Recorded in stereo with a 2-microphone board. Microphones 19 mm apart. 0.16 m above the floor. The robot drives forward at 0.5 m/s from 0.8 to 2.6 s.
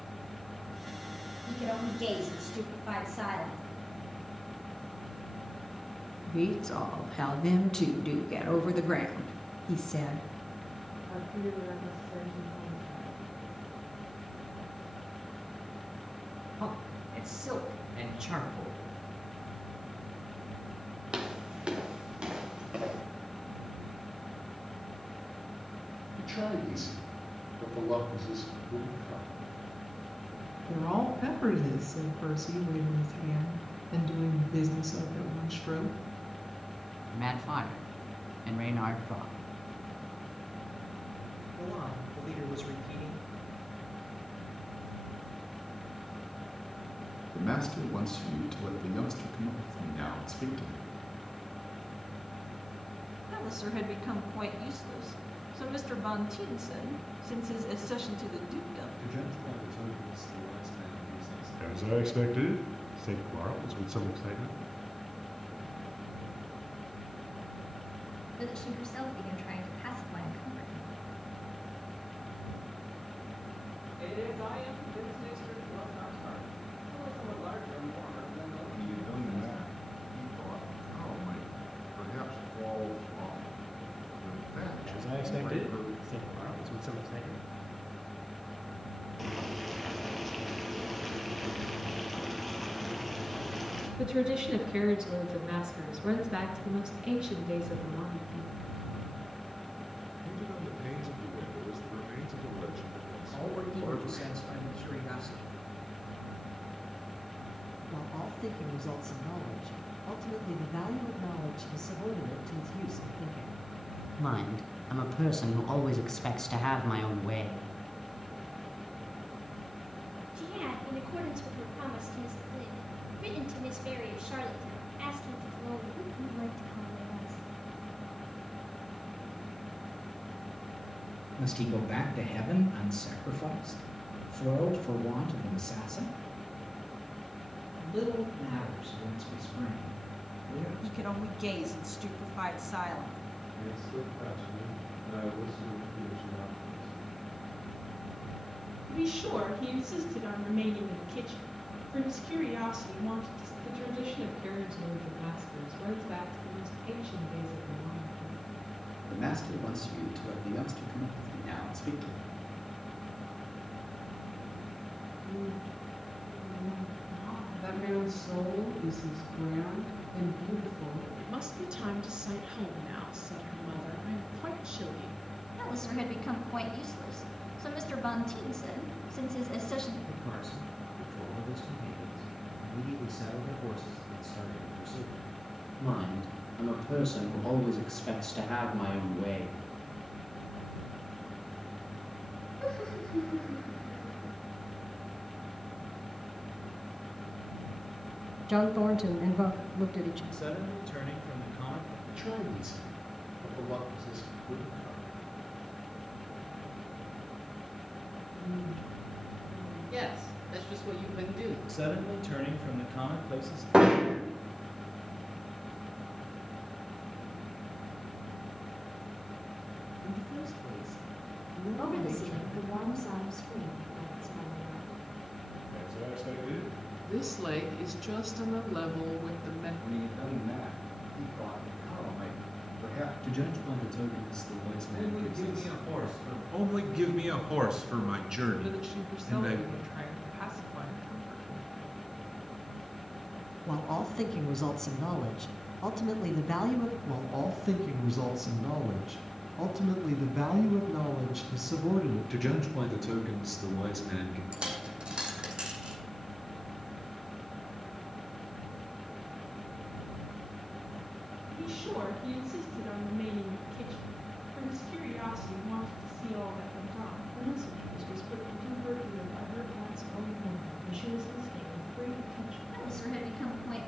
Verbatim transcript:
He could only gaze in stupefied silence. "Beats all how them two do get over the ground," he said. "Oh, it's silk and charcoal." He tried easy, but the luck resistant wouldn't come. "They're all pepperless," said Percy, waving his hand and doing the business up at one stroke. "Matt Fire and Reynard Frog." "Go on," the leader was repeating. "The master wants you to let the youngster come up with me now and speak to me." Palliser had become quite useless, so Mister Von Tinson, since his accession to the dukedom... "To judge by the tokens the wise man gives us..." "As I expected," said Quarles with some excitement. So that she herself began trying to pacify and comfort him. "If I am convinced Meister was not hurt, although somewhat larger and warmer than those..." Young Matt, he thought a cow might perhaps fall off the thatch. "As I expected," said Quarles with some excitement. The tradition of carriage loads of maskers runs back to the most ancient days of the monarchy. Painted on the panes of the window is the remains of a legend that once... All were eager to satisfy their curiosity. While all thinking results in knowledge, ultimately the value of knowledge is subordinate to its use in thinking. Mind, I'm a person who always expects to have my own way. She had, in accordance with her promise to Miss Flint, written to Miss Barry of Charlottetown, asking to loan... What do you like to call it, Buzz? Must he go back to heaven unsacrificed, foiled for want of an assassin? Little it matters whence we spring. Where... He could only gaze in stupefied silence. He had slipped past me, and I elicited a foolish nonsense. To be sure, he insisted on remaining in the kitchen, for his curiosity wanted to... The tradition of carriage loads of maskers runs back to the most ancient days of the monarchy. The master wants you to let the youngster come up with me now and speak to me. Good Lord God, that man's soul is as grand and beautiful. It must be time to sight home now, said her mother. I am quite chilly. Palliser had become quite useless, so Mister Von Tinson, since his accession... Kit Carson, with twelve of his companions, immediately saddled their horses and started in pursuit. Mind, I'm a person who always expects to have my own way. John Thornton and Buck looked at each other. Suddenly turning from the comic... He tried easy, but the luck resistant wouldn't come. Good. Yes, that's just what you've been doing. Suddenly turning from the commonplaces... In the first place, Mother Nature had the warm side of spring had its now arrived. As I expected. This lake is just on a level with the met. When he had done that, he thought the cow might perhaps... To judge by the tokens the wise man Only gives give us. me a horse for... Only give me a horse for my journey. So that she herself I... began trying to pacify and comfort him. While all thinking results in knowledge, ultimately the value of... While all thinking results in knowledge, ultimately the value of knowledge is subordinate. To judge by the tokens the wise man gives. To be sure, he insisted on remaining in the kitchen, for his curiosity wanted to see all that went on. A message was whispered into her ear by her aunt's own woman, and she was listening with great attention. Palliser had become quite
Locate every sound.
1.5 s a woman speaking: 20° right (ahead or behind), 3.5 m; by 3.6 s 15° right (ahead or behind), 4 m
6.3 s a woman speaking: 35° left (ahead or behind), 1.4 m
11.1 s a woman speaking: 20° right (ahead or behind), 5 m
16.6 s a man speaking: 40° right (ahead or behind), 2.5 m
21.1 s footsteps: 65° right (ahead or behind), 1.7 m; by 23.0 s 90° right, 3.5 m
26.2 s a man speaking: centre (ahead or behind), 6.5 m
30.7 s a woman speaking: 10° left (ahead or behind), 1.5 m
37.1 s a man speaking: 15° right (ahead or behind), 1.2 m
41.6 s a man speaking: 10° left (ahead or behind), 3 m
47.3 s a man speaking: 30° left (ahead or behind), 2.0 m
53.3 s a woman speaking: 30° right (ahead or behind), 1.4 m
59.0 s a man speaking: 30° right (ahead or behind), 6.5 m
61.6 s a man speaking: 30° right (ahead or behind), 1.3 m
68.4 s a woman speaking: 55° left (ahead or behind), 2.5 m
74.0 s a man speaking: 50° right (ahead or behind), 5 m
78.7 s a man speaking: 35° left (ahead or behind), 1.7 m
84.9 s a man speaking: 35° right (ahead or behind), 1.9 m
89.2 s boiling: centre (ahead or behind), 1.9 m
94.0 s a woman speaking: 55° right (ahead or behind), 3 m
100.2 s a man speaking: 20° right (ahead or behind), 2.0 m
103.3 s a man speaking: 45° left (ahead or behind), 3.5 m
107.9 s a man speaking: 30° left (ahead or behind), 1.3 m
114.2 s a woman speaking: 25° left (ahead or behind), 1.3 m
120.3 s a woman speaking: 65° right (ahead or behind), 3 m
126.0 s a woman speaking: 20° left (ahead or behind), 1.2 m
131.4 s a man speaking: 35° left (ahead or behind), 3 m
137.8 s a man speaking: 15° right (ahead or behind), 4.5 m
140.8 s a woman speaking: 15° right (ahead or behind), 1.2 m
143.6 s a man speaking: 10° left (ahead or behind), 4.5 m
148.9 s a woman speaking: 35° right (ahead or behind), 4 m
153.6 s a woman speaking: 70° right (ahead or behind), 4 m
159.1 s a man speaking: 25° left (ahead or behind), 4 m
165.2 s a woman speaking: 5° right (ahead or behind), 2 m
167.6 s a woman speaking: 15° left (ahead or behind), 2.5 m
171.2 s a woman speaking: 55° right (ahead or behind), 1.7 m
175.6 s a woman speaking: 35° left (ahead or behind), 1.4 m
180.1 s a man speaking: 15° left (ahead or behind), 1.5 m
185.8 s a woman speaking: 20° left (ahead or behind), 4 m
192.6 s laughter: 55° left (ahead or behind), 3 m
198.5 s a woman speaking: 25° right (ahead or behind), 1.0 m
200.3 s a man speaking: 60° left (ahead or behind), 2.0 m
202.1 s a man speaking: 60° right (ahead or behind), 5.5 m
208.3 s a woman speaking: 15° left (ahead or behind), 5.5 m
209.9 s a man speaking: 35° right (ahead or behind), 2 m
211.7 s a man speaking: 5° left (ahead or behind), 2.5 m
213.7 s hammering: 70° right (ahead or behind), 2.5 m
220.0 s a woman speaking: 10° left (ahead or behind), 2.5 m
221.8 s a woman speaking: 40° left (ahead or behind), 3.5 m
225.7 s a man speaking: 55° right (ahead or behind), 5 m
227.1 s a woman speaking: centre (ahead or behind), 1.6 m
229.8 s a man speaking: 40° right (ahead or behind), 6 m
233.2 s a man speaking: 45° left (ahead or behind), 4 m
234.9 s a man speaking: 70° right (ahead or behind), 5.5 m
236.5 s a man speaking: 40° right (ahead or behind), 1.6 m
238.6 s a woman speaking: 40° right (ahead or behind), 1.9 m
243.7 s a man speaking: 25° left (ahead or behind), 1.1 m
247.1 s a man speaking: 15° right (ahead or behind), 1.1 m
252.3 s a man speaking: centre (ahead or behind), 3 m
254.5 s a dropped coin: 75° right (ahead or behind), 1.7 m
261.5 s a woman speaking: 30° right (ahead or behind), 3 m
267.4 s a woman speaking: 45° right (ahead or behind), 4.5 m
272.7 s a woman speaking: 35° left (ahead or behind), 6 m